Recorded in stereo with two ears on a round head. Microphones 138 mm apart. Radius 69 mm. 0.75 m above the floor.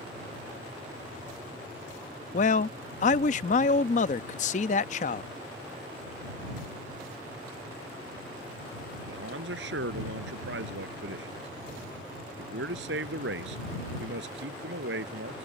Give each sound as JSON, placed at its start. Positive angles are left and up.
{"t": 2.3, "sound": "a man speaking", "side_deg": 50}
{"t": 9.1, "sound": "a man speaking", "side_deg": -85}